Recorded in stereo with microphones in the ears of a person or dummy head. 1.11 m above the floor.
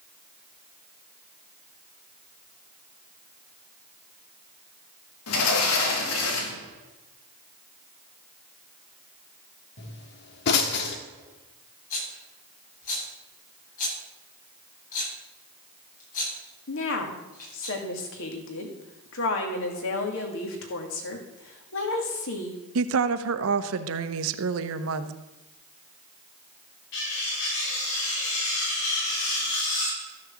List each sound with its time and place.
5.3 s a sliding door: 80° left, 2.5 m
9.8 s a pop: 60° left (ahead or behind), 1.8 m
11.9 s a rattle: 50° left (ahead or behind), 8.5 m
16.7 s a woman speaking: 70° left (ahead or behind), 2.5 m
22.8 s a woman speaking: 70° right (ahead or behind), 1.0 m
26.9 s cutlery clinking: 65° left (ahead or behind), 5 m